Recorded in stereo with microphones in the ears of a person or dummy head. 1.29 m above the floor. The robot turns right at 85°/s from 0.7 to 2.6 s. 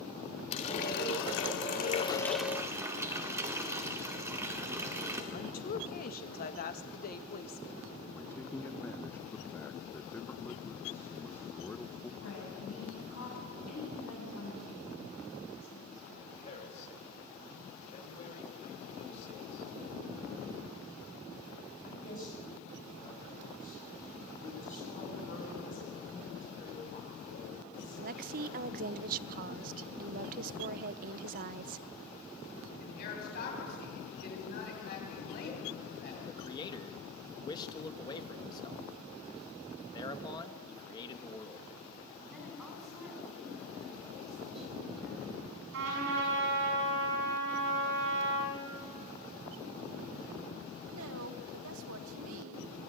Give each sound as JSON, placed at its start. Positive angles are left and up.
{"t": 0.5, "sound": "a running tap", "azimuth_deg": 35, "distance_m": 2.0}
{"t": 5.3, "sound": "a woman speaking", "side_deg": 50, "distance_m": 1.8}
{"t": 8.1, "sound": "a man speaking", "side_deg": 15, "distance_m": 1.1}
{"t": 12.2, "sound": "a woman speaking", "side_deg": 85, "distance_m": 8.0}
{"t": 16.4, "sound": "a man speaking", "side_deg": 35, "distance_m": 4.5}
{"t": 21.8, "sound": "a man speaking", "side_deg": 45, "distance_m": 8.5}
{"t": 28.0, "sound": "a woman speaking", "side_deg": -50, "distance_m": 0.9}
{"t": 32.8, "sound": "a man speaking", "side_deg": 55, "distance_m": 8.5}
{"t": 36.3, "sound": "a man speaking", "side_deg": 20, "distance_m": 1.8}
{"t": 42.2, "sound": "a woman speaking", "side_deg": 0, "distance_m": 9.5}
{"t": 45.7, "sound": "a trumpet", "side_deg": -65, "distance_m": 7.0}
{"t": 50.9, "sound": "a woman speaking", "side_deg": -75, "distance_m": 2.5}